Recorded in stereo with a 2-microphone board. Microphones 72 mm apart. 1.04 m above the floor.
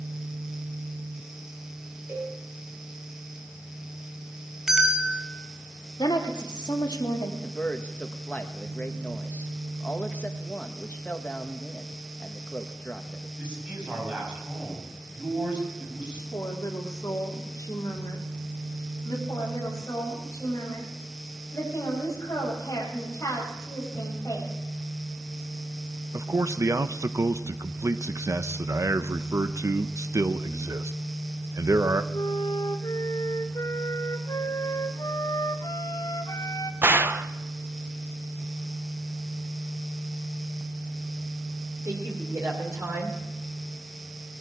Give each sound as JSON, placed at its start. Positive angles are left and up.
{"t": 2.1, "sound": "a cowbell", "side_deg": -30, "distance_m": 4.0}
{"t": 4.7, "sound": "a bell", "side_deg": -5, "distance_m": 1.8}
{"t": 6.0, "sound": "a woman speaking", "side_deg": 75, "distance_m": 2.0}
{"t": 7.4, "sound": "a man speaking", "side_deg": 20, "distance_m": 1.3}
{"t": 13.4, "sound": "a man speaking", "side_deg": -15, "distance_m": 5.5}
{"t": 16.3, "sound": "a woman speaking", "side_deg": 60, "distance_m": 1.8}
{"t": 19.3, "sound": "a woman speaking", "side_deg": 45, "distance_m": 6.5}
{"t": 26.1, "sound": "a man speaking", "side_deg": -40, "distance_m": 0.7}
{"t": 32.1, "sound": "a flute", "side_deg": 65, "distance_m": 1.0}
{"t": 36.8, "sound": "a gunshot", "side_deg": -30, "distance_m": 0.7}
{"t": 41.9, "sound": "a woman speaking", "side_deg": -45, "distance_m": 2.5}